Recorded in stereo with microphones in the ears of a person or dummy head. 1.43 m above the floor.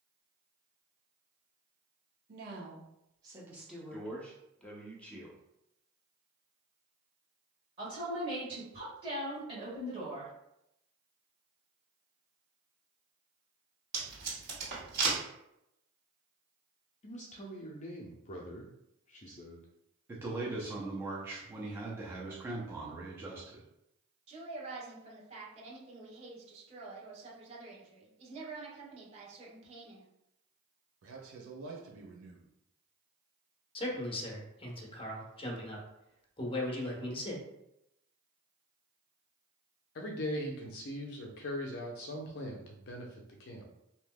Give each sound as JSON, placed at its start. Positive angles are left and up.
{"t": 2.3, "sound": "a woman speaking", "side_deg": -60, "distance_m": 1.0}
{"t": 3.9, "sound": "a man speaking", "side_deg": 5, "distance_m": 0.9}
{"t": 7.8, "sound": "a woman speaking", "side_deg": -30, "distance_m": 1.5}
{"t": 13.9, "sound": "tape being pulled", "side_deg": -50, "distance_m": 2.0}
{"t": 17.0, "sound": "a man speaking", "side_deg": 35, "distance_m": 0.5}
{"t": 20.1, "sound": "a man speaking", "side_deg": -15, "distance_m": 0.7}
{"t": 24.3, "sound": "a woman speaking", "side_deg": -35, "distance_m": 1.3}
{"t": 31.0, "sound": "a man speaking", "side_deg": -65, "distance_m": 0.8}
{"t": 33.8, "sound": "a man speaking", "side_deg": 30, "distance_m": 0.9}
{"t": 40.0, "sound": "a man speaking", "side_deg": 55, "distance_m": 0.6}